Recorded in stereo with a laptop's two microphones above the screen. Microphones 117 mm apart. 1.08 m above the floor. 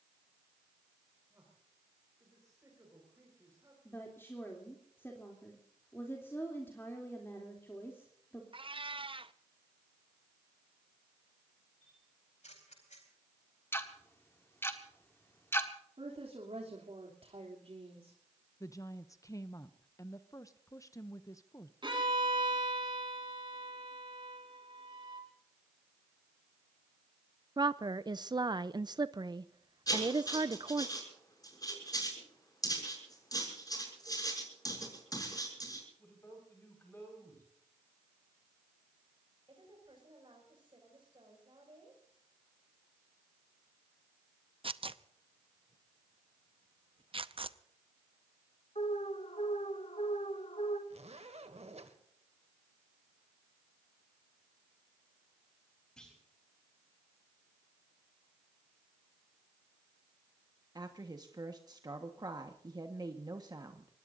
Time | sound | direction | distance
1.3 | a man speaking | 25° right (ahead or behind) | 5 m
3.9 | a woman speaking | 20° left (ahead or behind) | 3 m
8.5 | a cat meowing | 50° right (ahead or behind) | 0.6 m
11.8 | a camera shutter | 75° left (ahead or behind) | 4 m
13.7 | ticking | 20° left (ahead or behind) | 1.3 m
16.0 | a woman speaking | 60° right (ahead or behind) | 3 m
18.6 | a woman speaking | 30° left (ahead or behind) | 0.6 m
21.8 | a violin | 45° right (ahead or behind) | 3.5 m
27.6 | a woman speaking | 35° right (ahead or behind) | 0.5 m
29.9 | writing | 30° left (ahead or behind) | 7 m
36.0 | a man speaking | 20° left (ahead or behind) | 5 m
39.5 | a woman speaking | 45° right (ahead or behind) | 5.5 m
44.6 | tearing paper | 50° right (ahead or behind) | 0.7 m
48.8 | an alarm | 70° left (ahead or behind) | 3.5 m
50.9 | a zipper | 65° right (ahead or behind) | 1.7 m
56.0 | a clunk | 5° left (ahead or behind) | 4 m
60.8 | a woman speaking | 35° right (ahead or behind) | 1.4 m